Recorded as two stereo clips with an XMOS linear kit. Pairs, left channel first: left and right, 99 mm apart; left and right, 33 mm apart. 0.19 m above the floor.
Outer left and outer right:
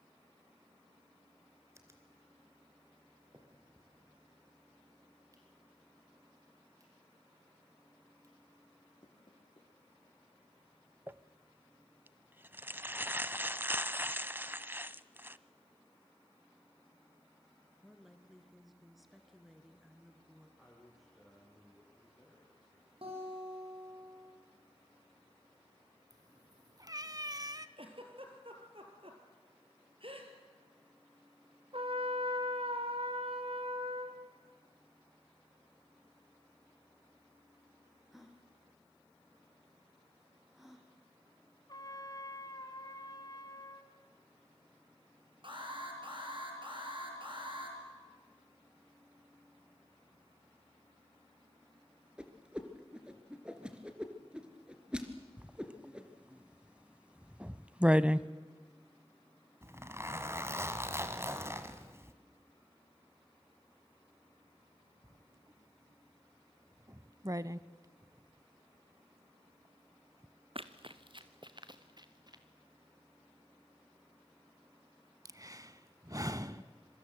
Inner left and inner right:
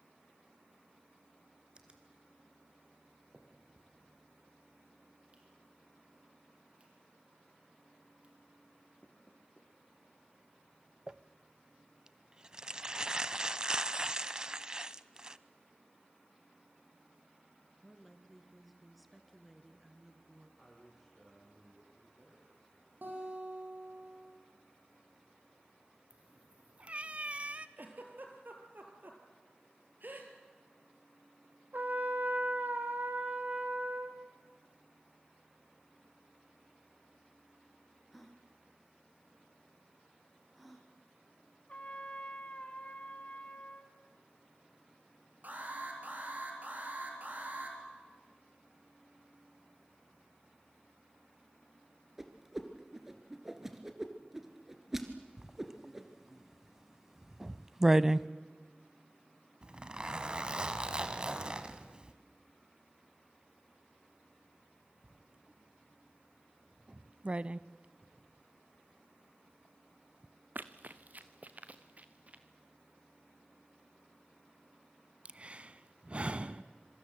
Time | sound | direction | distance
1.8 | a finger snap | 30° right (ahead or behind) | 3 m
3.3 | a finger snap | 30° right (ahead or behind) | 4.5 m
9.0 | knocking | 50° left (ahead or behind) | 5 m
11.1 | crumpling | 20° right (ahead or behind) | 0.5 m
17.8 | a woman speaking | centre (ahead or behind) | 2.5 m
20.6 | a man speaking | 5° right (ahead or behind) | 6.5 m
23.0 | a guitar | 65° right (ahead or behind) | 8 m
26.1 | a cat meowing | 35° right (ahead or behind) | 0.8 m
27.8 | a giggle | 60° right (ahead or behind) | 3 m
31.7 | a trumpet | 60° right (ahead or behind) | 1.9 m
38.1 | a gasp | 5° right (ahead or behind) | 3.5 m
41.7 | a trumpet | 35° left (ahead or behind) | 1.6 m
45.4 | an alarm | 50° right (ahead or behind) | 5 m
52.2 | a whoosh | 10° right (ahead or behind) | 2 m
55.4 | writing | 10° right (ahead or behind) | 0.5 m
59.6 | a zipper | 25° right (ahead or behind) | 1.5 m
65.0 | writing | 35° right (ahead or behind) | 0.6 m
70.5 | running footsteps | 60° right (ahead or behind) | 1.1 m
75.2 | breathing | 35° right (ahead or behind) | 0.8 m